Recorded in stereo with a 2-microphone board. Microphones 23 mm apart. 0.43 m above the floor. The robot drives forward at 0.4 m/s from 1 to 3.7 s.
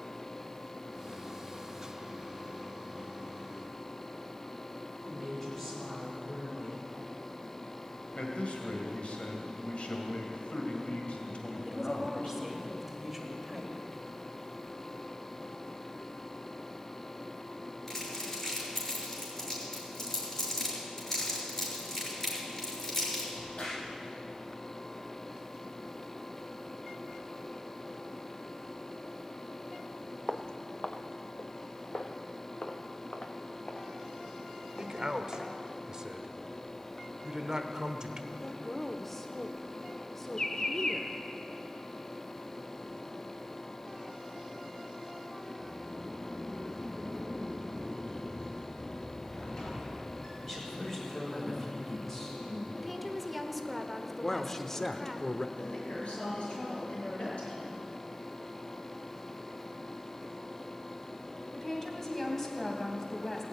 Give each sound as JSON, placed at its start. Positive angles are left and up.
{"t": 5.0, "sound": "a woman speaking", "side_deg": 20, "distance_m": 3.5}
{"t": 8.1, "sound": "a man speaking", "side_deg": 60, "distance_m": 2.0}
{"t": 11.7, "sound": "a woman speaking", "side_deg": -15, "distance_m": 1.7}
{"t": 17.9, "sound": "crumpling", "side_deg": 25, "distance_m": 6.0}
{"t": 23.4, "sound": "a crack", "side_deg": 50, "distance_m": 4.5}
{"t": 30.3, "sound": "footsteps", "side_deg": 25, "distance_m": 0.5}
{"t": 34.8, "sound": "a man speaking", "side_deg": -25, "distance_m": 1.0}
{"t": 38.3, "sound": "a woman speaking", "side_deg": 15, "distance_m": 0.9}
{"t": 40.4, "sound": "a bird", "side_deg": 35, "distance_m": 1.1}
{"t": 45.6, "sound": "a sliding door", "side_deg": 35, "distance_m": 6.0}
{"t": 50.4, "sound": "a man speaking", "side_deg": 20, "distance_m": 6.0}
{"t": 52.8, "sound": "a woman speaking", "side_deg": 0, "distance_m": 1.1}
{"t": 54.2, "sound": "a man speaking", "side_deg": 20, "distance_m": 0.7}
{"t": 55.6, "sound": "a woman speaking", "side_deg": 55, "distance_m": 6.0}
{"t": 61.5, "sound": "a woman speaking", "side_deg": 20, "distance_m": 2.5}